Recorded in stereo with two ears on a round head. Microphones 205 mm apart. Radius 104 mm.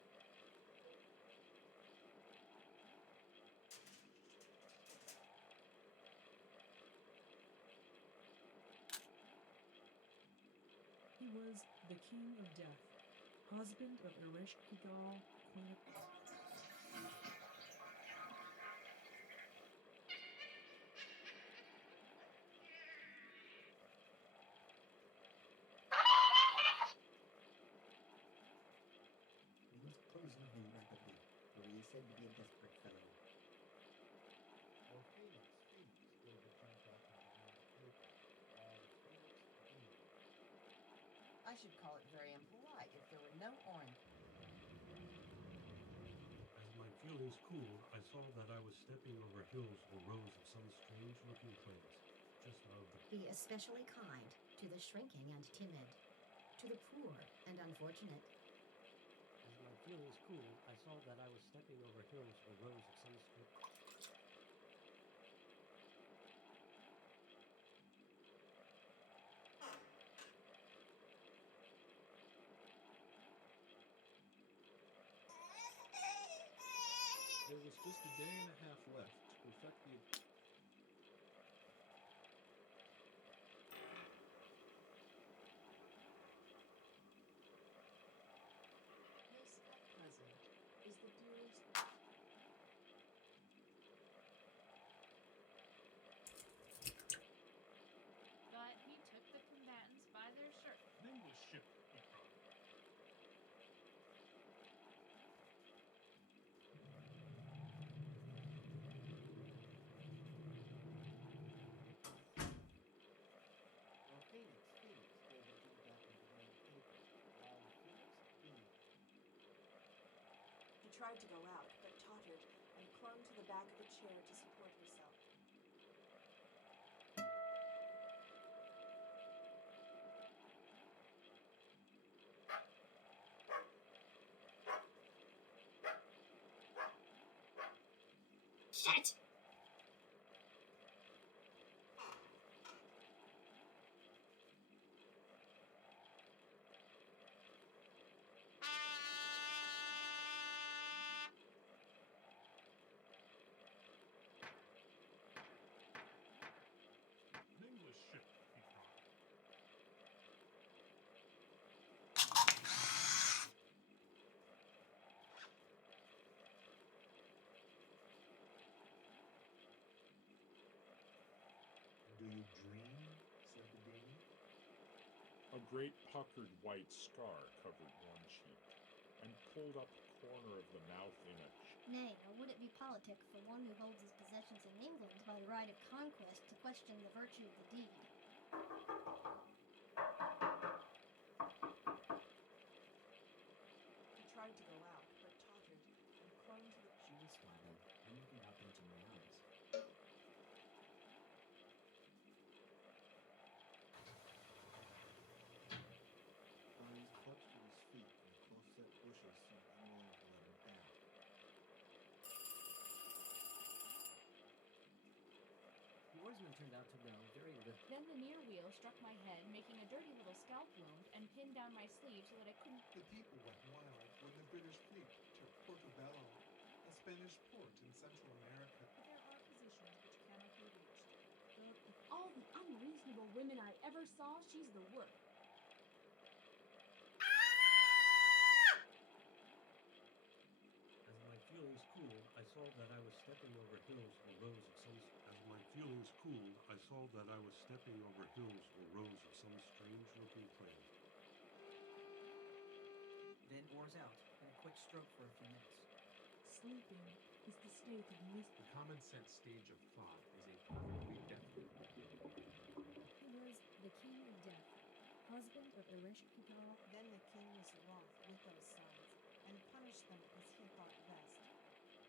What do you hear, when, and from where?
0.8 s a cowbell: 50° right (ahead or behind), 1.2 m
3.7 s a cupboard door: 30° left (ahead or behind), 1.2 m
8.9 s a camera shutter: 5° left (ahead or behind), 0.6 m
11.2 s a woman speaking: 55° right (ahead or behind), 0.7 m
15.9 s a toilet flushing: 30° right (ahead or behind), 1.0 m
20.1 s laughter: 5° right (ahead or behind), 1.6 m
25.9 s a scream: centre (ahead or behind), 0.7 m
29.7 s a man speaking: 70° left (ahead or behind), 1.3 m
34.9 s a man speaking: 20° left (ahead or behind), 2.0 m
41.4 s a woman speaking: 20° left (ahead or behind), 2 m
44.0 s a sliding door: 70° right (ahead or behind), 1.3 m
46.6 s a man speaking: 65° right (ahead or behind), 1.5 m
53.1 s a woman speaking: 50° right (ahead or behind), 0.8 m
59.4 s a man speaking: 20° right (ahead or behind), 0.5 m
63.5 s a splash: 20° right (ahead or behind), 0.8 m
69.6 s a squeak: 35° left (ahead or behind), 0.9 m
75.3 s a baby crying: 35° left (ahead or behind), 1.2 m
77.5 s a man speaking: 40° left (ahead or behind), 0.7 m
80.1 s breaking glass: 60° left (ahead or behind), 0.6 m
83.7 s a dropped coin: 60° left (ahead or behind), 1.8 m
89.3 s a woman speaking: 50° right (ahead or behind), 1.3 m
91.8 s a clap: 60° left (ahead or behind), 0.7 m
96.3 s a crack: 40° left (ahead or behind), 1.7 m
98.5 s a woman speaking: 80° right, 1.0 m
101.0 s a man speaking: 5° left (ahead or behind), 1.7 m
106.7 s breathing: 75° left (ahead or behind), 1.4 m
112.0 s a door slam: 75° left (ahead or behind), 1.6 m
114.1 s a man speaking: centre (ahead or behind), 1.2 m
120.8 s a woman speaking: 25° left (ahead or behind), 1.9 m
127.2 s a guitar: 10° left (ahead or behind), 0.9 m
132.5 s a dog barking: 55° left (ahead or behind), 1.2 m
138.7 s a shout: 75° left (ahead or behind), 1.6 m
142.0 s a squeak: 70° left (ahead or behind), 1.9 m
148.6 s a trumpet: 65° left (ahead or behind), 1.0 m
154.4 s a gunshot: 5° right (ahead or behind), 0.6 m
157.5 s a man speaking: 60° right (ahead or behind), 1.4 m
162.2 s a camera shutter: 80° left, 0.6 m
165.3 s a zipper: 85° left, 1.8 m
172.1 s a man speaking: 65° left (ahead or behind), 1.7 m
175.5 s a man speaking: 30° left (ahead or behind), 0.6 m
181.9 s a woman speaking: 80° right, 1.1 m
188.5 s knocking: 80° left, 1.7 m
194.2 s a woman speaking: 5° right (ahead or behind), 1.4 m
197.0 s a man speaking: 15° left (ahead or behind), 1.1 m
199.7 s a cowbell: 45° left (ahead or behind), 0.9 m
203.9 s a sliding door: 20° left (ahead or behind), 1.3 m
206.8 s a man speaking: 65° right (ahead or behind), 1.0 m
212.2 s a phone ringing: 25° left (ahead or behind), 1.5 m
216.1 s a man speaking: 20° right (ahead or behind), 0.8 m
217.9 s a woman speaking: 25° right (ahead or behind), 0.6 m
222.9 s a woman speaking: 30° left (ahead or behind), 2 m
229.0 s a woman speaking: 30° left (ahead or behind), 0.9 m
231.9 s a woman speaking: 20° right (ahead or behind), 0.8 m
237.2 s a scream: 40° left (ahead or behind), 0.5 m
241.1 s a man speaking: 55° left (ahead or behind), 1.3 m
245.3 s a man speaking: 65° right (ahead or behind), 0.7 m
251.5 s a violin: 15° left (ahead or behind), 0.7 m
253.4 s a man speaking: 55° right (ahead or behind), 1.2 m
256.4 s a woman speaking: 25° right (ahead or behind), 1.0 m
258.6 s a man speaking: 40° right (ahead or behind), 1.0 m
260.7 s a splash: 10° right (ahead or behind), 1.1 m
263.2 s a woman speaking: 45° left (ahead or behind), 0.7 m
266.9 s a woman speaking: 30° left (ahead or behind), 0.9 m